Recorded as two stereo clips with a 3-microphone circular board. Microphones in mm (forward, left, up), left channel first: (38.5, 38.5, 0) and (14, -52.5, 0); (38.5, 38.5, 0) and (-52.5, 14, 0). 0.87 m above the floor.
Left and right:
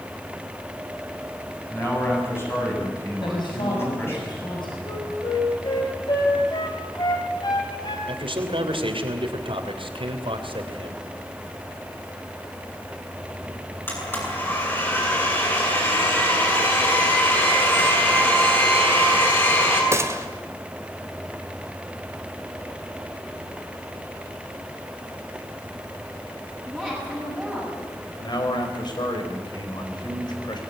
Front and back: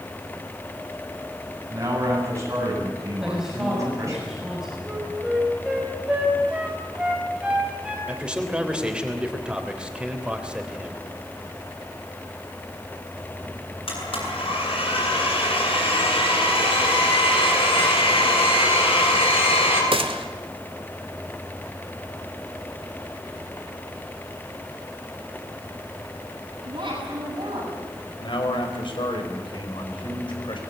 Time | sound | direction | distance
1.7 | a man speaking | 140° left | 8 m
3.2 | a woman speaking | 110° left | 5.5 m
4.9 | a flute | 115° left | 4.5 m
8.1 | a man speaking | 85° right | 3 m
13.9 | a blender | 10° left | 8.5 m
19.9 | a gunshot | 165° right | 1.6 m
26.6 | a woman speaking | 160° left | 8.5 m
28.2 | a man speaking | 40° left | 4.5 m